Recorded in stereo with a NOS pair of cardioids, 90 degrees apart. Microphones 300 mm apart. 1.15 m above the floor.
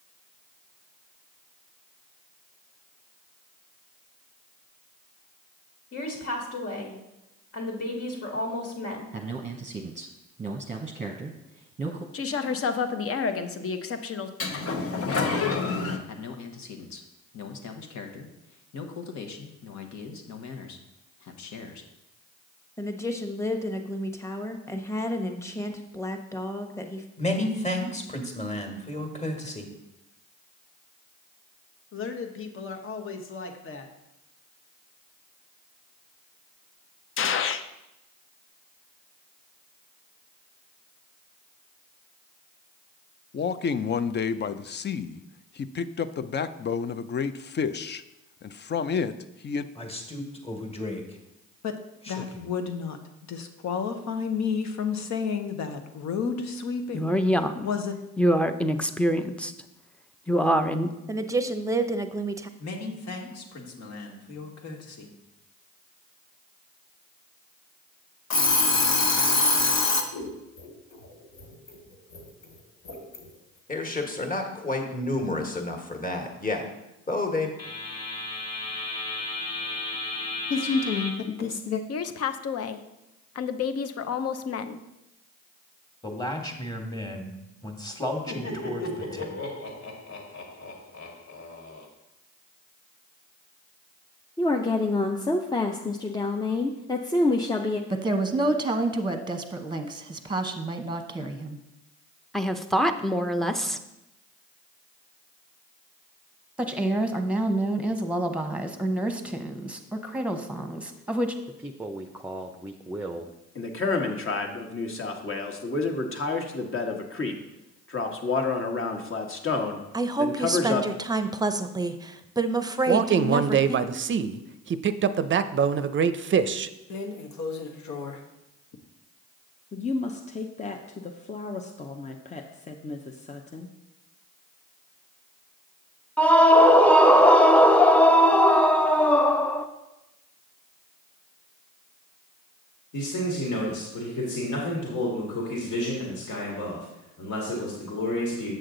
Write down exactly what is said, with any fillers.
Years passed away, and the babies were almost men. Have no antecedents, no established character, no... Co- she shut herself up in the arrogance of the exceptional... Have no antecedents, no established character, no cultivation, no ideas, no manners. Have shares. The magician lived in a gloomy tower and had an enchanted black dog that he... Many thanks, Prince Milan, for your courtesy. Learned people are always like that. Walking one day by the sea, he picked up the backbone of a great fish, and from it he had... I stooped over Drake. But that would not disqualify me from saying that road sweeping... You are young. Wasn't... You are inexperienced. You are in... The magician lived in a gloomy town. Many thanks, Prince Milan, for your courtesy. Airships are not quite numerous enough for that yet, though they... The years passed away, and the babies were almost men. The Latchmere men went slouching towards the table. You are getting on so fast, Mister Dalmain, that soon we shall be... But there was no telling to what desperate lengths his passion might not carry him. I have thought, more or less. Such airs are now known as lullabies, or nurse tunes, or cradle songs, of which the people we call weak-willed. In the Curraman tribe of New South Wales, the wizard retires to the bed of a creek, drops water on a round flat stone. I hope you spend up... your time pleasantly, but I'm afraid... Walking one day by the sea, he picked up the backbone of a great fish. Then and closed it in a drawer. You must take that to the flower stall, my pet, said Missus Sutton. These things he noticed, but he could see nothing to hold Mukoki's vision in the sky above, unless it was the glorious beauty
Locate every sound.
5.9 s a woman speaking: 60° left, 1.8 m
9.1 s a man speaking: 25° right, 0.8 m
12.1 s a woman speaking: 45° left, 0.9 m
14.4 s a sliding door: 50° left, 1.1 m
16.1 s a man speaking: 70° left, 1.3 m
22.8 s a woman speaking: 10° left, 1.1 m
27.2 s a man speaking: 25° left, 1.6 m
31.9 s a man speaking: 45° left, 1.2 m
37.2 s a gunshot: 45° left, 0.5 m
43.3 s a man speaking: 35° left, 0.5 m
49.8 s a man speaking: 20° left, 1.6 m
51.6 s a woman speaking: 70° left, 1.0 m
56.9 s a woman speaking: 5° left, 0.6 m
61.1 s a woman speaking: 10° right, 0.7 m
62.6 s a man speaking: 60° left, 1.8 m
68.3 s an alarm clock: 65° left, 1.3 m
70.1 s scissors: 65° left, 2 m
73.7 s a man speaking: 30° left, 1.6 m
77.6 s a buzzer: 60° left, 2 m
80.5 s a woman speaking: 60° left, 1.3 m
81.9 s a woman speaking: 55° left, 0.7 m
86.0 s a man speaking: 10° left, 1.5 m
88.3 s laughter: 65° left, 2 m
94.4 s a woman speaking: 15° left, 0.6 m
97.9 s a woman speaking: 15° right, 0.9 m
102.3 s a woman speaking: straight ahead, 0.6 m
106.6 s a woman speaking: 5° right, 1.0 m
111.5 s a man speaking: 5° right, 0.6 m
113.5 s a man speaking: 45° left, 1.4 m
119.9 s a woman speaking: 15° right, 0.7 m
122.9 s a man speaking: 40° right, 0.5 m
126.9 s a drawer: 70° left, 1.0 m
129.7 s a woman speaking: 25° left, 0.6 m
136.2 s a scream: 5° left, 0.7 m
142.9 s a man speaking: 70° left, 2 m